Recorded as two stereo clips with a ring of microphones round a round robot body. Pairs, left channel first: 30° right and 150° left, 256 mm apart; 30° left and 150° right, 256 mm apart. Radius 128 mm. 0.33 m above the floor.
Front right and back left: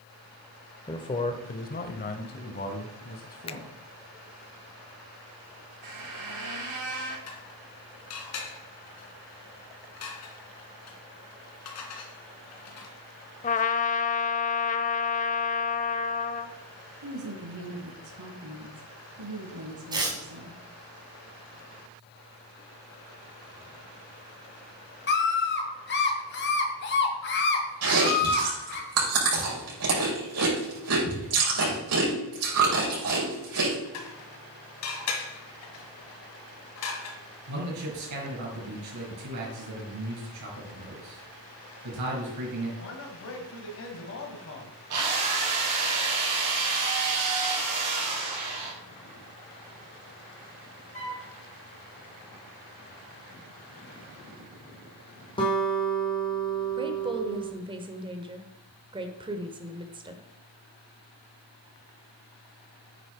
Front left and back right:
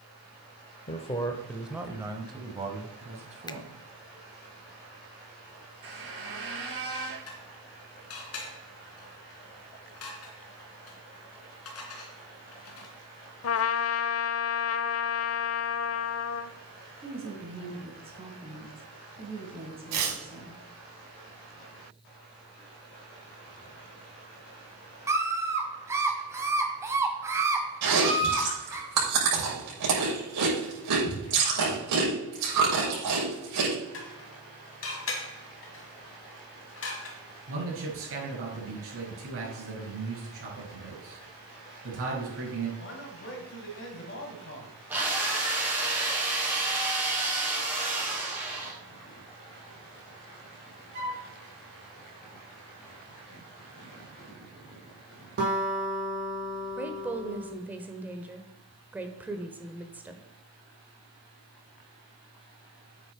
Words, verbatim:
Therefore, it is not uniting to the body as its form. Among the chips scattered above the beach lay the two axes that had been used to chop up the boats. The tide was creeping in. Why not break through the ends of all the cars? Great boldness in facing danger, great prudence in the midst of it.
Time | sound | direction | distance
0.9 | a man speaking | 30° left | 0.9 m
3.5 | a finger snap | 15° right | 0.6 m
5.8 | a squeak | 170° left | 4.5 m
7.3 | dishes clattering | 5° right | 2.5 m
13.4 | a trumpet | 25° left | 0.7 m
17.0 | a woman speaking | 140° left | 3.5 m
19.9 | tearing paper | 135° right | 3 m
25.1 | a scream | 70° right | 2 m
27.8 | chewing | 175° right | 6.5 m
33.9 | dishes clattering | 5° right | 2.0 m
37.5 | a man speaking | 170° left | 5.5 m
42.8 | a man speaking | 5° right | 2 m
44.9 | a drill | 125° left | 4 m
50.9 | a flute | 95° right | 6 m
55.4 | a guitar | 100° right | 3.5 m
56.8 | a woman speaking | 140° left | 1.0 m